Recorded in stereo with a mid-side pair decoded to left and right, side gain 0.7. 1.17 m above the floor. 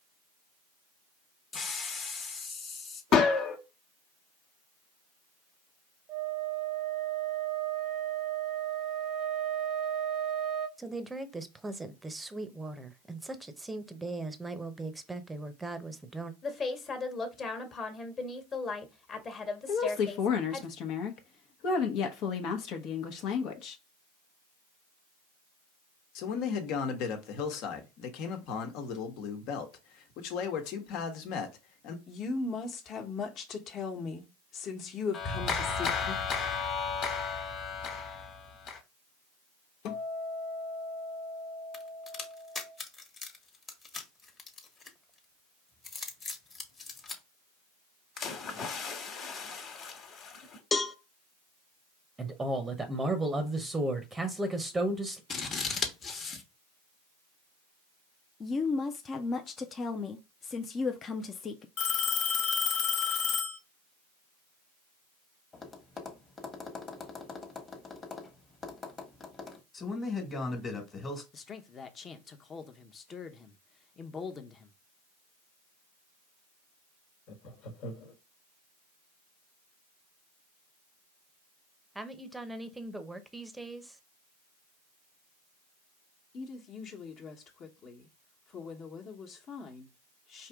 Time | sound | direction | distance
1.5 | a hiss | 25° left | 1.0 m
3.1 | a gunshot | 50° left | 1.2 m
6.1 | a flute | 50° right | 0.7 m
10.8 | a woman speaking | 15° right | 0.8 m
16.4 | a woman speaking | 35° left | 1.4 m
19.7 | a woman speaking | 60° left | 0.9 m
26.1 | a man speaking | 65° left | 1.3 m
32.1 | a woman speaking | 40° left | 1.3 m
35.1 | a clap | 45° left | 1.5 m
39.9 | a guitar | 60° left | 0.9 m
41.7 | a crack | 25° left | 1.3 m
48.2 | a splash | 45° left | 1.5 m
50.7 | a cowbell | 20° left | 0.6 m
52.2 | a man speaking | 15° right | 0.8 m
55.3 | scissors | 30° left | 1.2 m
58.4 | a woman speaking | 30° left | 0.7 m
61.8 | a phone ringing | 50° left | 1.3 m
65.5 | tapping | 25° left | 1.3 m
69.7 | a man speaking | 25° left | 1.5 m
71.3 | a man speaking | 30° left | 0.9 m
77.3 | laughter | 60° left | 1.4 m
82.0 | a woman speaking | 5° right | 0.8 m
86.3 | a woman speaking | 45° left | 1.3 m